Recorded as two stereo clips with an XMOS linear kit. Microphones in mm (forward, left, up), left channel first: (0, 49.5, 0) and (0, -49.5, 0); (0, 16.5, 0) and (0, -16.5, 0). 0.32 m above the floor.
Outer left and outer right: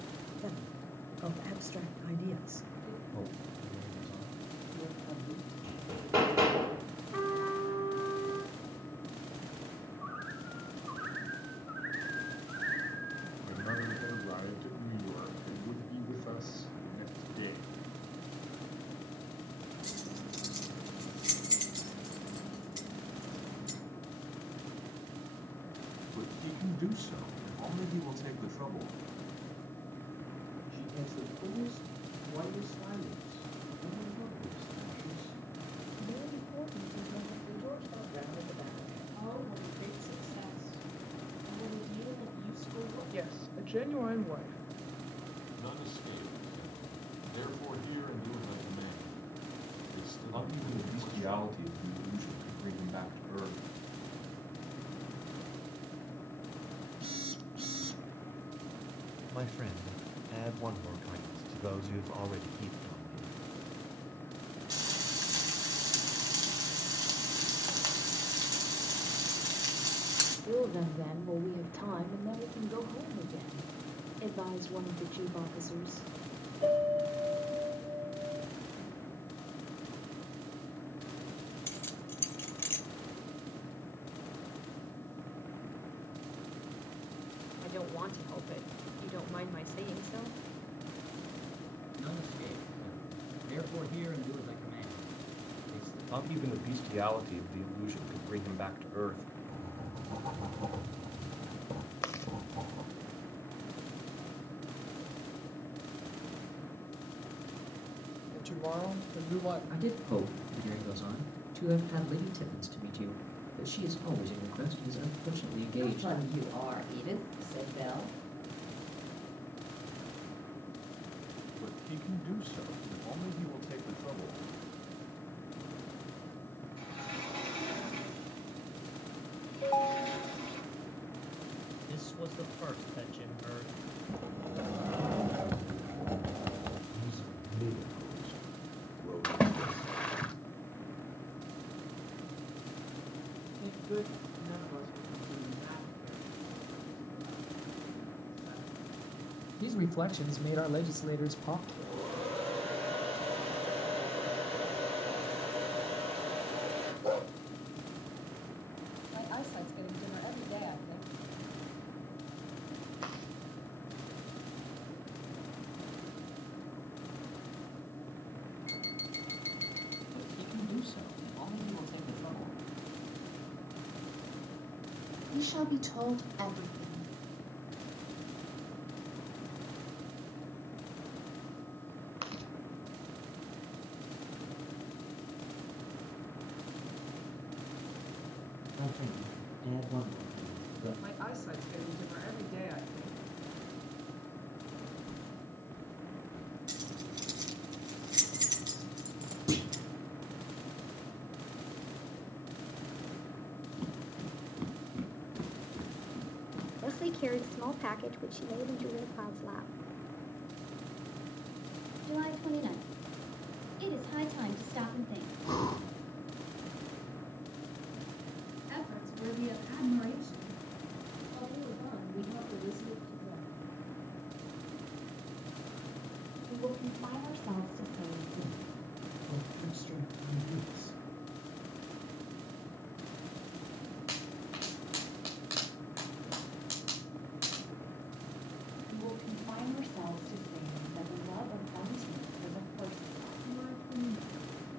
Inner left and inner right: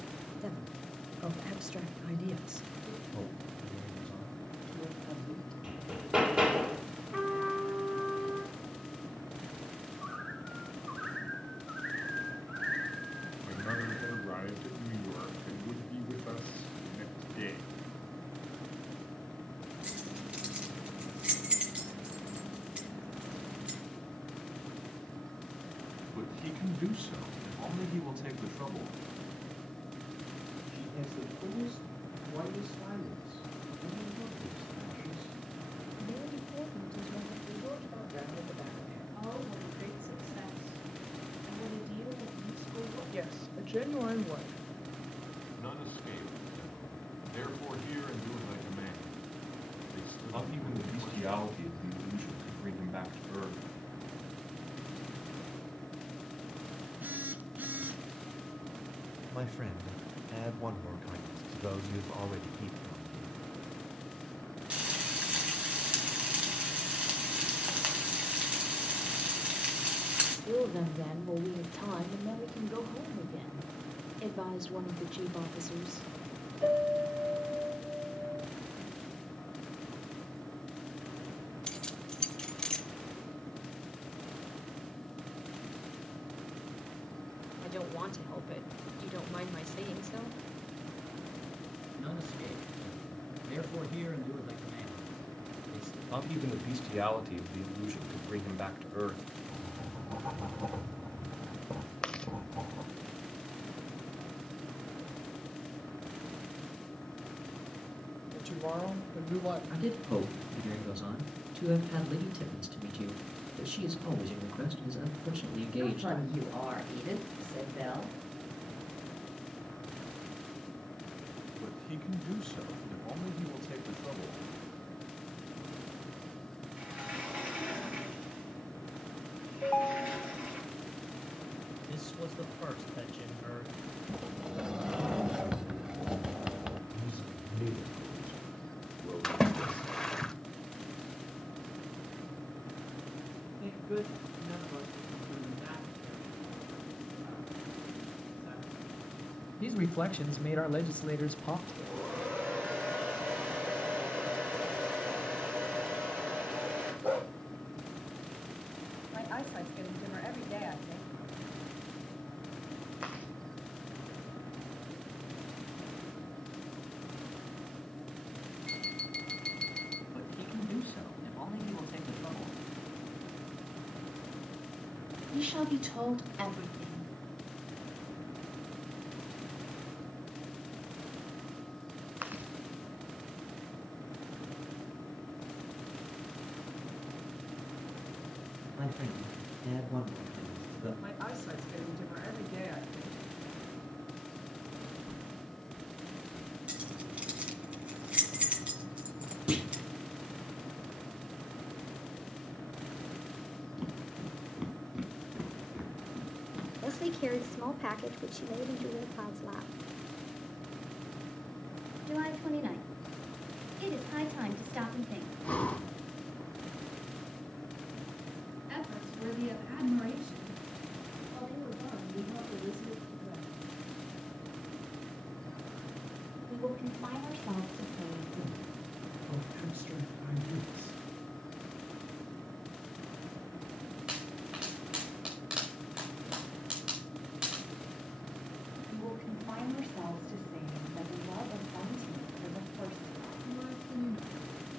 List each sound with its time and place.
0.4 s a man speaking: 25° right (ahead or behind), 1.0 m
2.7 s a man speaking: 20° left (ahead or behind), 1.6 m
5.6 s hammering: 30° right (ahead or behind), 3.5 m
7.1 s a trumpet: 25° right (ahead or behind), 4 m
10.0 s a bird: 10° right (ahead or behind), 3 m
13.4 s a man speaking: 50° left (ahead or behind), 2 m
19.8 s keys jangling: 45° right (ahead or behind), 4 m
26.1 s a man speaking: 40° right (ahead or behind), 2.5 m
30.7 s a man speaking: 25° right (ahead or behind), 3 m
36.0 s a woman speaking: 30° left (ahead or behind), 1.5 m
37.5 s a man speaking: 40° right (ahead or behind), 7 m
39.1 s a woman speaking: 70° right (ahead or behind), 4 m
43.1 s a woman speaking: 10° right (ahead or behind), 1.0 m
45.6 s a man speaking: 50° left (ahead or behind), 2 m
50.3 s a man speaking: 45° right (ahead or behind), 3 m
57.0 s a phone buzzing: 80° right, 0.8 m
59.3 s a man speaking: 5° right (ahead or behind), 0.9 m
64.7 s frying: 45° right (ahead or behind), 3 m
70.5 s a woman speaking: 20° right (ahead or behind), 1.4 m
76.6 s a piano: 85° right, 4.5 m
81.7 s keys jangling: 25° left (ahead or behind), 0.9 m
87.6 s a woman speaking: 20° left (ahead or behind), 0.9 m
92.0 s a man speaking: 20° right (ahead or behind), 4 m
96.1 s a man speaking: 20° right (ahead or behind), 1.2 m
99.5 s writing: 70° right (ahead or behind), 2.5 m
102.0 s chewing: 30° left (ahead or behind), 0.6 m
108.3 s a woman speaking: centre (ahead or behind), 1.7 m
109.7 s a man speaking: 30° right (ahead or behind), 3 m
115.8 s a woman speaking: 55° right (ahead or behind), 5 m
121.6 s a man speaking: 15° left (ahead or behind), 1.1 m
126.8 s a sliding door: 60° right (ahead or behind), 6 m
129.6 s a ringtone: 35° left (ahead or behind), 0.9 m
131.9 s a man speaking: 5° left (ahead or behind), 1.3 m
134.1 s a sliding door: 25° right (ahead or behind), 0.5 m
136.9 s a man speaking: 65° right (ahead or behind), 7.5 m
139.2 s a splash: 15° left (ahead or behind), 1.3 m
143.6 s a woman speaking: 40° right (ahead or behind), 3.5 m
149.6 s a man speaking: 45° left (ahead or behind), 1.3 m
151.7 s a hair dryer: 85° right, 4.5 m
157.0 s a dog barking: 80° right, 4 m
159.1 s a woman speaking: 60° left (ahead or behind), 1.7 m
163.0 s chewing: 50° right (ahead or behind), 3.5 m
168.7 s tapping: 25° left (ahead or behind), 1.6 m
170.1 s a man speaking: 65° left (ahead or behind), 2 m
175.3 s a woman speaking: 40° right (ahead or behind), 1.5 m
182.2 s chewing: 80° right, 1.0 m
188.7 s a man speaking: 70° right (ahead or behind), 4.5 m
191.0 s a woman speaking: 10° right (ahead or behind), 3 m
195.1 s footsteps: 65° right (ahead or behind), 0.7 m
196.7 s keys jangling: 45° right (ahead or behind), 2 m
199.5 s a clunk: 40° right (ahead or behind), 2.5 m
203.8 s footsteps: 15° right (ahead or behind), 3.5 m; by 206.7 s 30° right (ahead or behind), 6.5 m
206.8 s a woman speaking: 10° left (ahead or behind), 0.9 m
212.1 s a woman speaking: 55° right (ahead or behind), 2.5 m
215.4 s breathing: 40° left (ahead or behind), 1.6 m
218.7 s a woman speaking: 30° right (ahead or behind), 6 m
221.3 s a woman speaking: 50° right (ahead or behind), 5.5 m
226.5 s a woman speaking: 60° right (ahead or behind), 6.5 m
228.3 s a man speaking: 75° right (ahead or behind), 4 m
234.1 s a pop: 30° right (ahead or behind), 5 m
238.9 s a woman speaking: 45° right (ahead or behind), 6 m
243.4 s a woman speaking: 20° right (ahead or behind), 4 m